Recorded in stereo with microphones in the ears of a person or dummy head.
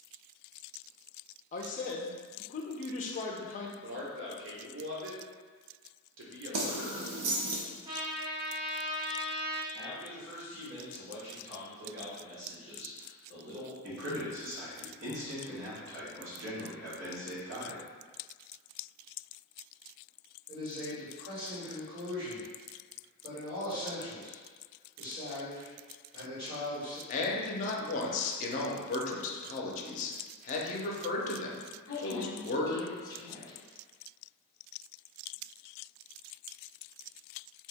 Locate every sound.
1.5 s a man speaking: 40° left (ahead or behind), 0.5 m
3.8 s a man speaking: 65° right (ahead or behind), 0.8 m
6.5 s keys jangling: 75° right (ahead or behind), 0.5 m
7.8 s a trumpet: 25° right (ahead or behind), 1.2 m
9.7 s a man speaking: 60° right (ahead or behind), 1.3 m
13.8 s a man speaking: 65° right (ahead or behind), 1.2 m
20.5 s a man speaking: 60° right (ahead or behind), 1.7 m
27.1 s a man speaking: 40° left (ahead or behind), 0.6 m
31.9 s a woman speaking: 20° left (ahead or behind), 0.9 m